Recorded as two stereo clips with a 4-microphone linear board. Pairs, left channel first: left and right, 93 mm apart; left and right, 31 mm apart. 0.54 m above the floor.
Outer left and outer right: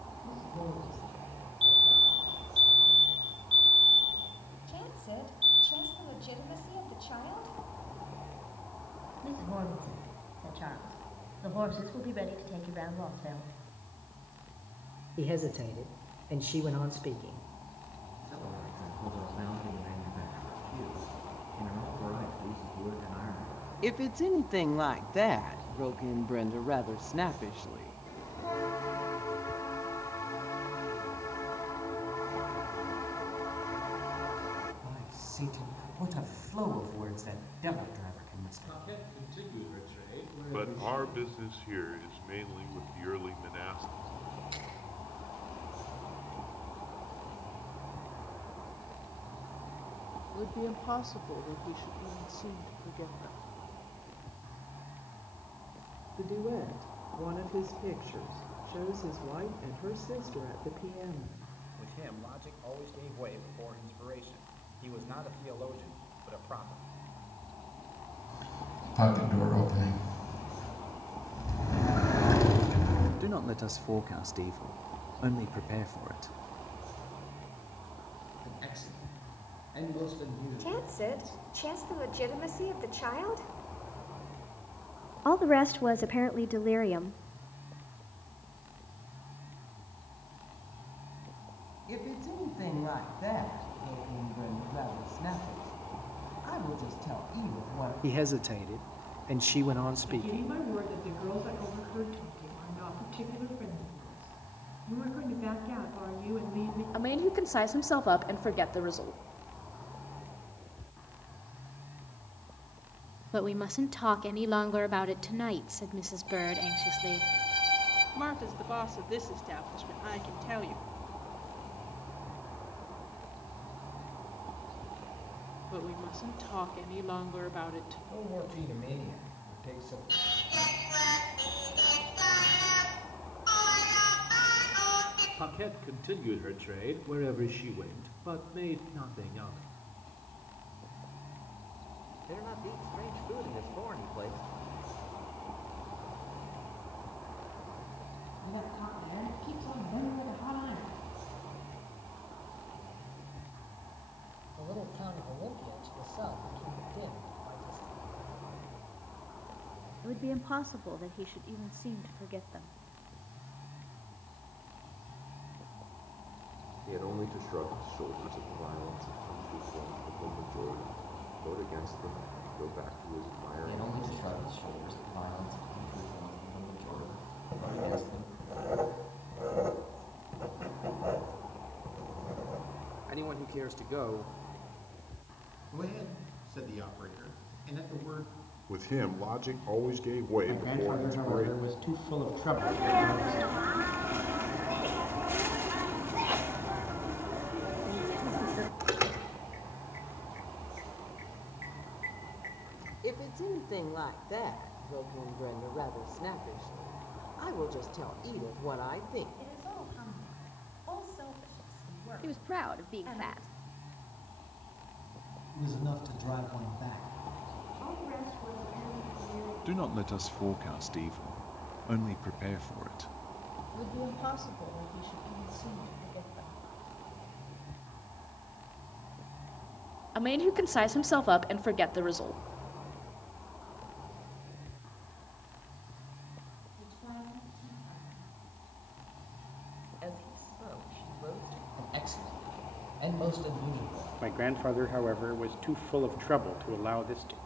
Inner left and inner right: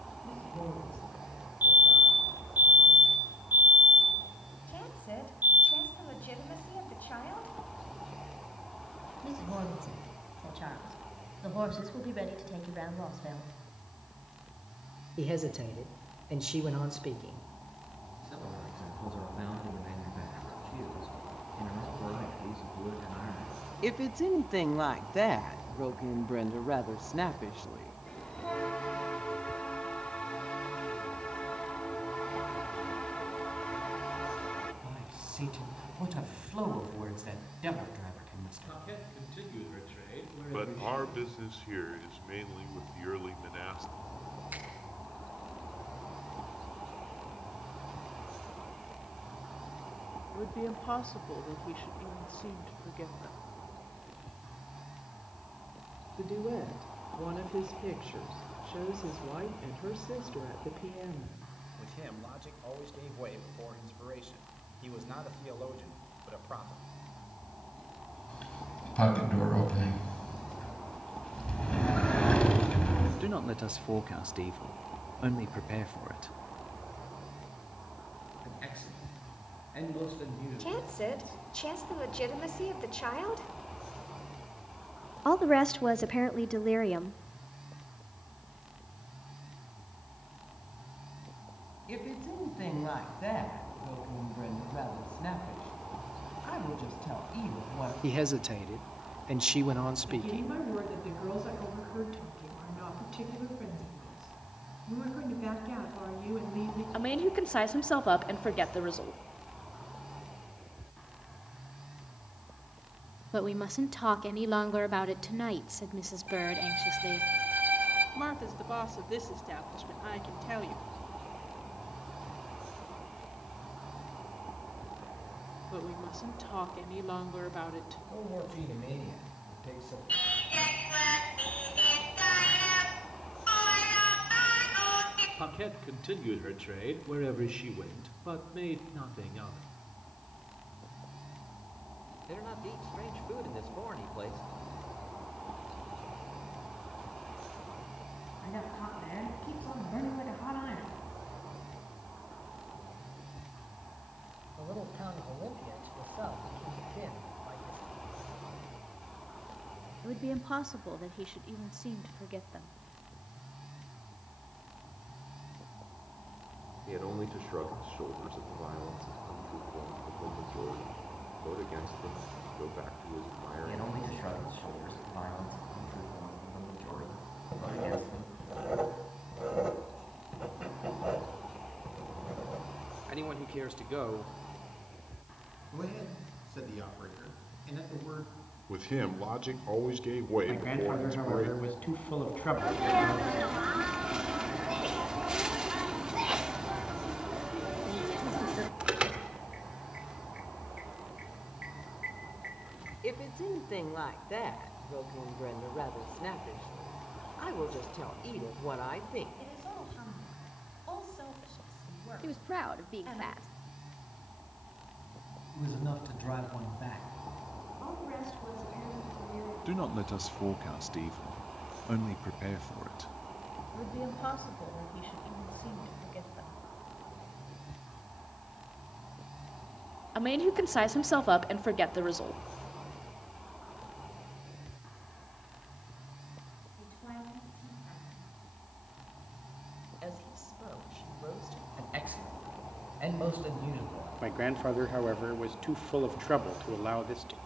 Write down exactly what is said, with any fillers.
Chance it? Chance the legitimacy of the child? Missus Morganson, said Charles, the horses will be ready to take you round Rossville. He hesitated, and she went on speaking. Several examples are found in the manufacture of shields, in an off-variety of wood and iron. If it's anything like that, broke in Brenda rather snappishly. By Satan, what a flow of words that devil driver can muster. But our business here is mainly with the early monastics. It would be impossible that we should even seem to forget them. The duet, one of his pictures, shows his wife and her sister at the piano. With him, logic always gave way before inspiration. He was not a theologian, but a prophet. Pocket door opening. Do not let us forecast evil, only prepare for it. An excellent and most unusual. Chance it? Chance the legitimacy of the child? All the rest was apparently delirium. If it's anything like that, broke in Brenda rather snappishly, I will just tell Edith what... He hesitated, and she went on speaking. Give me my word that the girls I overheard talking are not particular friends of yours. You aren't going to back out, are you, and leave me... A man who can size himself up and forget the result. But we mustn't talk any longer about it tonight, said Missus Bird anxiously. Martha's the boss of this establishment, I can tell you. But we mustn't talk any longer about it. No more Phenomania. It takes some... Paquette continued her trade wherever she went, but made nothing of it. Better not eat strange food in this foreigny place. And that hot man, it keeps on burning like a hot iron. The little town of Olympia to the south is dim by distance. It would be impossible that he should even seem to forget them. He had only to shrug his shoulders at the violence and untruthfulness of the majority, vote against them, and go back to his admiring... He had only to shrug his shoulders at the violence and untruthfulness of the majority, vote against them. Anyone who cares to go... Go ahead, said the operator, and at the word... With him, logic always gave way My before inspiration. My grandfather, however, was too full of trouble. If it's anything like that, broke in Brenda rather snappishly, I will just tell Edith what I think. It is all humbug, all selfishness and work. He was proud of being and fat. It was enough to drive one back. All the rest was apparently delirium. Do not let us forecast evil, only prepare for it. It would be impossible that he should even seem to forget them. A man who can size himself up and forget the result. As he spoke, she rose to an excellent and most unusual. My grandfather, however, was too full of trouble to allow this to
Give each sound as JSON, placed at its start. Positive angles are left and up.
{"t": 0.2, "sound": "a woman speaking", "side_deg": 50, "distance_m": 10.0}
{"t": 1.6, "sound": "a fire alarm", "side_deg": -70, "distance_m": 7.0}
{"t": 4.7, "sound": "a woman speaking", "side_deg": 70, "distance_m": 3.5}
{"t": 9.2, "sound": "a woman speaking", "side_deg": -20, "distance_m": 3.5}
{"t": 15.2, "sound": "a man speaking", "side_deg": -20, "distance_m": 1.7}
{"t": 18.2, "sound": "a man speaking", "side_deg": -25, "distance_m": 7.0}
{"t": 23.8, "sound": "a woman speaking", "side_deg": 0, "distance_m": 0.7}
{"t": 28.1, "sound": "a bell", "side_deg": 35, "distance_m": 1.1}
{"t": 34.8, "sound": "a man speaking", "side_deg": -35, "distance_m": 4.5}
{"t": 38.6, "sound": "a man speaking", "side_deg": 45, "distance_m": 8.0}
{"t": 40.5, "sound": "a man speaking", "side_deg": -15, "distance_m": 1.4}
{"t": 44.5, "sound": "a finger snap", "side_deg": -75, "distance_m": 6.0}
{"t": 50.3, "sound": "a woman speaking", "side_deg": 45, "distance_m": 0.8}
{"t": 56.2, "sound": "a woman speaking", "side_deg": -35, "distance_m": 1.7}
{"t": 61.8, "sound": "a man speaking", "side_deg": -25, "distance_m": 2.5}
{"t": 68.3, "sound": "a sliding door", "side_deg": 35, "distance_m": 4.5}
{"t": 73.2, "sound": "a man speaking", "side_deg": -40, "distance_m": 0.8}
{"t": 78.4, "sound": "a man speaking", "side_deg": 50, "distance_m": 7.5}
{"t": 80.6, "sound": "a woman speaking", "side_deg": 25, "distance_m": 2.0}
{"t": 85.2, "sound": "a woman speaking", "side_deg": 20, "distance_m": 0.7}
{"t": 91.9, "sound": "a woman speaking", "side_deg": 40, "distance_m": 3.0}
{"t": 98.0, "sound": "a man speaking", "side_deg": -25, "distance_m": 0.8}
{"t": 100.1, "sound": "a woman speaking", "side_deg": -15, "distance_m": 6.5}
{"t": 106.9, "sound": "a woman speaking", "side_deg": 35, "distance_m": 1.0}
{"t": 113.3, "sound": "a woman speaking", "side_deg": -5, "distance_m": 0.9}
{"t": 116.3, "sound": "a violin", "side_deg": -80, "distance_m": 1.8}
{"t": 118.2, "sound": "a woman speaking", "side_deg": -5, "distance_m": 1.2}
{"t": 125.7, "sound": "a woman speaking", "side_deg": 10, "distance_m": 1.4}
{"t": 128.1, "sound": "a man speaking", "side_deg": 5, "distance_m": 3.0}
{"t": 130.1, "sound": "singing", "side_deg": 45, "distance_m": 2.5}
{"t": 135.4, "sound": "a man speaking", "side_deg": -30, "distance_m": 1.6}
{"t": 142.3, "sound": "a man speaking", "side_deg": 30, "distance_m": 1.7}
{"t": 148.4, "sound": "a woman speaking", "side_deg": 75, "distance_m": 3.5}
{"t": 154.6, "sound": "a man speaking", "side_deg": -70, "distance_m": 3.0}
{"t": 160.0, "sound": "a woman speaking", "side_deg": -25, "distance_m": 0.7}
{"t": 166.9, "sound": "a man speaking", "side_deg": -45, "distance_m": 1.8}
{"t": 173.7, "sound": "a man speaking", "side_deg": 70, "distance_m": 4.5}
{"t": 177.5, "sound": "writing", "side_deg": -30, "distance_m": 3.0}
{"t": 183.1, "sound": "a man speaking", "side_deg": -35, "distance_m": 1.2}
{"t": 185.7, "sound": "a man speaking", "side_deg": -5, "distance_m": 5.5}
{"t": 188.7, "sound": "a man speaking", "side_deg": -30, "distance_m": 1.8}
{"t": 190.5, "sound": "a man speaking", "side_deg": 60, "distance_m": 4.0}
{"t": 192.6, "sound": "a sneeze", "side_deg": -25, "distance_m": 1.2}
{"t": 198.8, "sound": "an alarm", "side_deg": -30, "distance_m": 2.5}
{"t": 203.0, "sound": "a woman speaking", "side_deg": 50, "distance_m": 1.5}
{"t": 209.4, "sound": "a woman speaking", "side_deg": 25, "distance_m": 4.0}
{"t": 212.2, "sound": "a woman speaking", "side_deg": -10, "distance_m": 0.6}
{"t": 215.5, "sound": "a man speaking", "side_deg": 60, "distance_m": 4.5}
{"t": 217.8, "sound": "a woman speaking", "side_deg": 20, "distance_m": 5.5}
{"t": 219.7, "sound": "a man speaking", "side_deg": 0, "distance_m": 0.6}
{"t": 223.7, "sound": "a woman speaking", "side_deg": 55, "distance_m": 2.5}
{"t": 230.2, "sound": "a woman speaking", "side_deg": 0, "distance_m": 0.9}
{"t": 236.8, "sound": "a woman speaking", "side_deg": 60, "distance_m": 10.0}
{"t": 240.0, "sound": "a woman speaking", "side_deg": -20, "distance_m": 3.0}
{"t": 241.8, "sound": "a man speaking", "side_deg": -65, "distance_m": 2.5}
{"t": 244.2, "sound": "a man speaking", "side_deg": -20, "distance_m": 1.2}